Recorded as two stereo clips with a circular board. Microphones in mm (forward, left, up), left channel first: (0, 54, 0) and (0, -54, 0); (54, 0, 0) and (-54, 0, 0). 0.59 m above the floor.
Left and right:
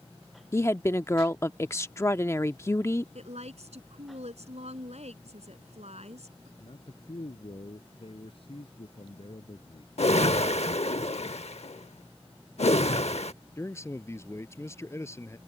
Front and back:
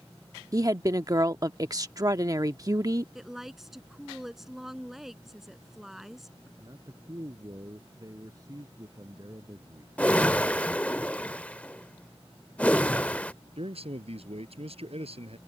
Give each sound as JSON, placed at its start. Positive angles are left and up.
{"t": 0.5, "sound": "a woman speaking", "azimuth_deg": 140}
{"t": 3.1, "sound": "a woman speaking", "azimuth_deg": -95}
{"t": 6.6, "sound": "a man speaking", "azimuth_deg": 125}
{"t": 10.0, "sound": "a whoosh", "azimuth_deg": 75}
{"t": 13.6, "sound": "a man speaking", "azimuth_deg": 155}